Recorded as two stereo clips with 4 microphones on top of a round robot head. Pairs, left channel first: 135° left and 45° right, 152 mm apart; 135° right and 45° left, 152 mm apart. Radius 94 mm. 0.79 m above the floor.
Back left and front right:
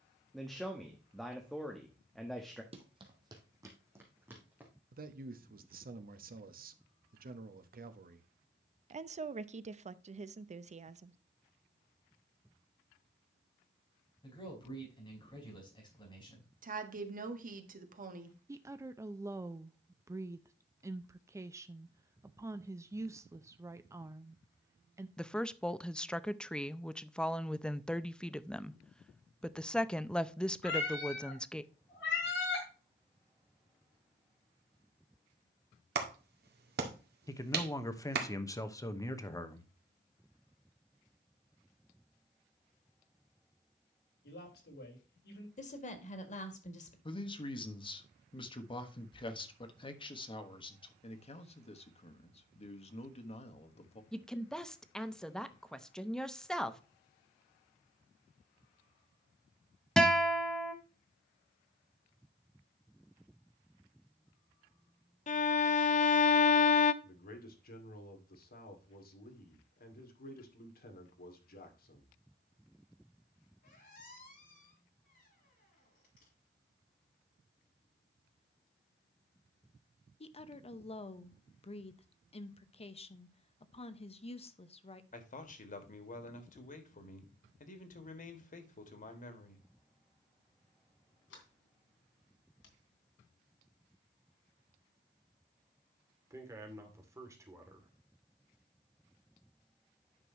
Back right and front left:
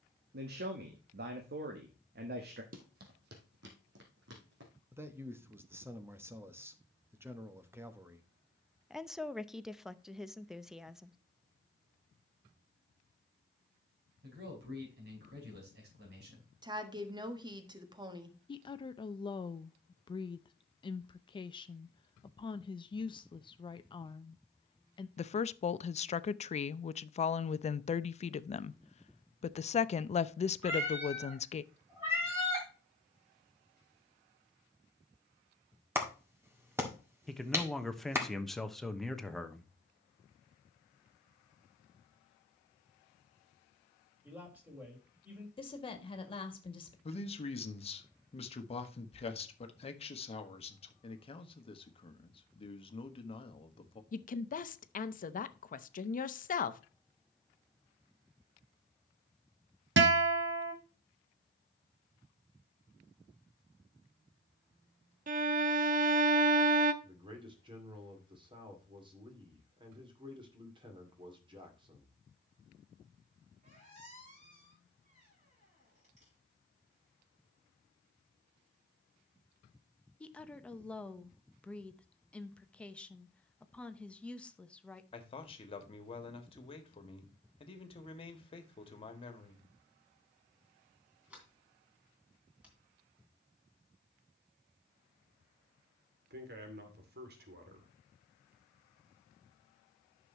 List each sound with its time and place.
0.3 s a man speaking: 45° left, 1.2 m
2.7 s running footsteps: 10° left, 1.8 m; by 4.7 s 35° left, 3.5 m
4.9 s a man speaking: 30° right, 1.1 m
8.9 s a woman speaking: 40° right, 0.6 m
14.2 s a man speaking: 70° left, 5 m
16.6 s a woman speaking: 15° right, 1.5 m
18.5 s a woman speaking: 105° right, 0.5 m
25.2 s a woman speaking: 145° right, 0.5 m
30.6 s a cat meowing: 120° left, 5 m
36.0 s a clap: 30° right, 1.9 m
37.3 s a man speaking: 140° left, 1.0 m
44.2 s a man speaking: 125° left, 4 m
45.6 s a woman speaking: 170° left, 1.9 m
47.0 s a man speaking: 175° right, 1.2 m
51.0 s a man speaking: 175° left, 1.3 m
54.1 s a woman speaking: 140° right, 0.8 m
60.0 s a guitar: 50° left, 0.9 m
65.3 s a violin: 90° left, 0.6 m
67.0 s a man speaking: 105° left, 2 m
73.6 s a squeak: 95° left, 7 m
80.2 s a woman speaking: 145° left, 0.9 m
85.1 s a man speaking: 170° left, 1.8 m
91.3 s a sliding door: 125° left, 3 m
96.3 s a man speaking: 25° left, 2.5 m